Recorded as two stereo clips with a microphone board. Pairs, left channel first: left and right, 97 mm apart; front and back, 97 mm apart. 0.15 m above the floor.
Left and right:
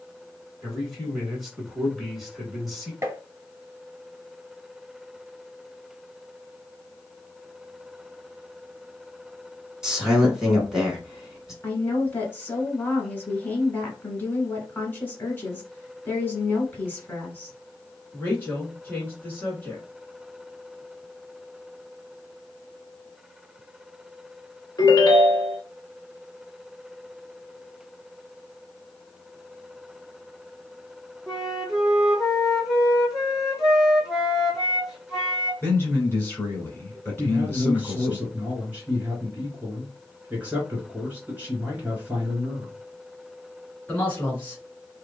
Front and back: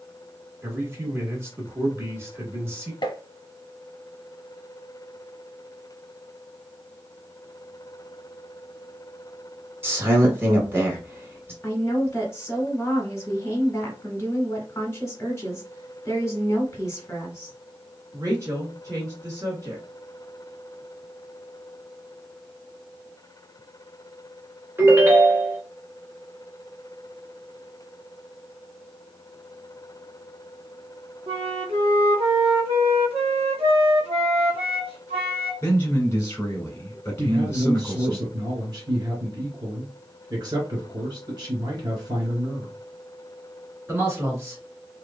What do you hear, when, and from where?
0.6 s a man speaking: 175° right, 1.2 m
3.0 s tapping: 30° right, 0.6 m
9.8 s a man speaking: 165° right, 1.1 m
11.6 s a woman speaking: 35° left, 1.1 m
18.1 s a woman speaking: 150° left, 1.8 m
24.8 s a ringtone: 120° left, 1.3 m
31.3 s a flute: 175° right, 1.0 m
35.6 s a man speaking: 45° left, 1.4 m
37.2 s a man speaking: 155° right, 1.6 m
43.9 s a man speaking: 145° left, 1.8 m